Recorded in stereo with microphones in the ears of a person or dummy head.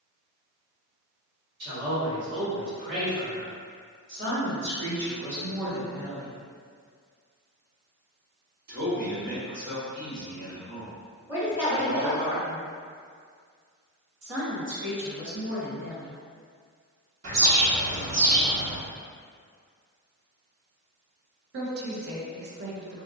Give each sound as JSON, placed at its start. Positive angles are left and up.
{"t": 1.6, "sound": "a man speaking", "side_deg": -50, "distance_m": 1.2}
{"t": 4.1, "sound": "a woman speaking", "side_deg": -60, "distance_m": 1.3}
{"t": 8.7, "sound": "a man speaking", "side_deg": -80, "distance_m": 2.0}
{"t": 11.3, "sound": "a woman speaking", "side_deg": -5, "distance_m": 0.9}
{"t": 14.2, "sound": "a woman speaking", "side_deg": -55, "distance_m": 0.8}
{"t": 17.2, "sound": "a bird", "side_deg": -50, "distance_m": 1.0}
{"t": 21.5, "sound": "a woman speaking", "side_deg": -45, "distance_m": 0.6}